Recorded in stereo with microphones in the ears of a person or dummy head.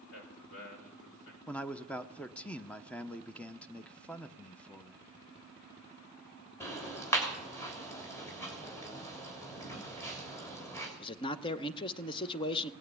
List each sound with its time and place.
0.1 s a man speaking: 80° left, 5 m
1.5 s a man speaking: 5° left (ahead or behind), 0.8 m
6.6 s ticking: 15° left (ahead or behind), 3 m
11.0 s a man speaking: 25° left (ahead or behind), 0.8 m